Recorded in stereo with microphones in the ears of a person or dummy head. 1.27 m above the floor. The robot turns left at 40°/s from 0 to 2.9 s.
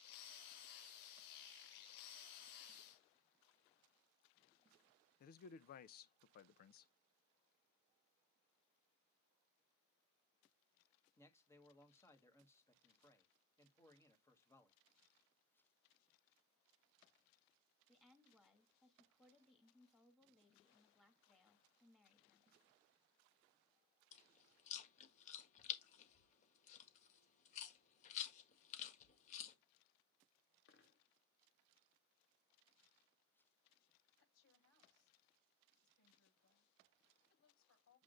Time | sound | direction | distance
5.2 | a man speaking | 55° left (ahead or behind) | 0.5 m
11.2 | a man speaking | 20° left (ahead or behind) | 1.3 m
17.9 | a woman speaking | 5° left (ahead or behind) | 2.5 m
24.1 | chewing | 40° left (ahead or behind) | 1.5 m
30.7 | a dropped coin | 65° left (ahead or behind) | 1.5 m
34.2 | a woman speaking | 80° left | 6 m